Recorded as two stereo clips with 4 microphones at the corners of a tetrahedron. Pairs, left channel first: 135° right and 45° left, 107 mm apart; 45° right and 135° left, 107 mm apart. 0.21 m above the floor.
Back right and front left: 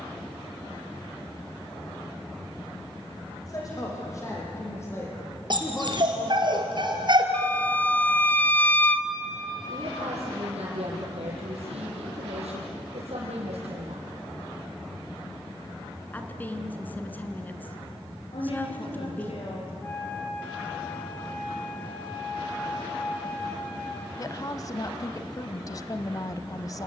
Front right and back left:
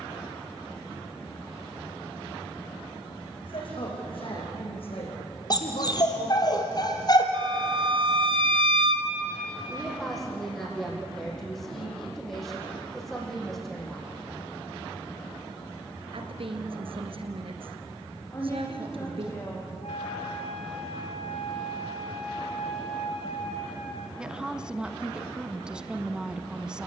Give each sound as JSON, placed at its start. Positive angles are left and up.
{"t": 3.4, "sound": "a man speaking", "azimuth_deg": -80, "distance_m": 10.0}
{"t": 5.5, "sound": "a dog barking", "azimuth_deg": 5, "distance_m": 2.5}
{"t": 7.3, "sound": "a violin", "azimuth_deg": 155, "distance_m": 1.3}
{"t": 9.7, "sound": "a woman speaking", "azimuth_deg": 40, "distance_m": 6.0}
{"t": 16.1, "sound": "a woman speaking", "azimuth_deg": 155, "distance_m": 2.5}
{"t": 18.3, "sound": "a woman speaking", "azimuth_deg": -110, "distance_m": 7.5}
{"t": 19.8, "sound": "a flute", "azimuth_deg": -65, "distance_m": 3.5}
{"t": 24.2, "sound": "a woman speaking", "azimuth_deg": -150, "distance_m": 1.2}